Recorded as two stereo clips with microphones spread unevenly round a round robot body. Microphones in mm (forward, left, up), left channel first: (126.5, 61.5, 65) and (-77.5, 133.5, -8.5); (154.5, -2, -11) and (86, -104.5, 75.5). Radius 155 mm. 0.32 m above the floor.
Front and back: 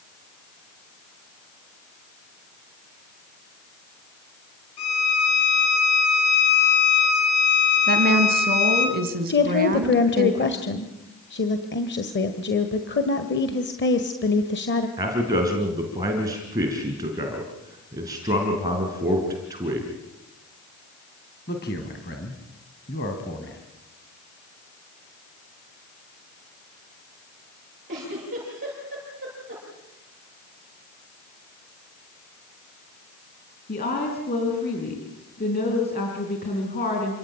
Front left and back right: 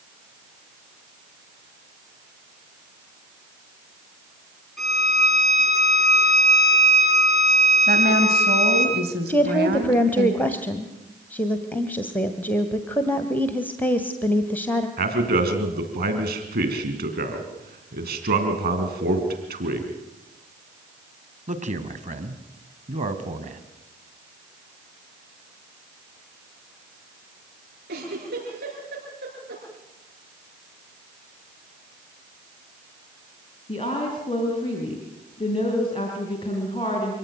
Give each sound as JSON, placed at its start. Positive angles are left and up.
{"t": 4.8, "sound": "a violin", "azimuth_deg": -25, "distance_m": 5.0}
{"t": 7.9, "sound": "a woman speaking", "azimuth_deg": -165, "distance_m": 3.0}
{"t": 9.3, "sound": "a woman speaking", "azimuth_deg": 20, "distance_m": 1.8}
{"t": 15.0, "sound": "a man speaking", "azimuth_deg": -130, "distance_m": 4.0}
{"t": 21.5, "sound": "a man speaking", "azimuth_deg": -80, "distance_m": 3.0}
{"t": 27.9, "sound": "a giggle", "azimuth_deg": -140, "distance_m": 8.5}
{"t": 33.7, "sound": "a woman speaking", "azimuth_deg": 30, "distance_m": 4.5}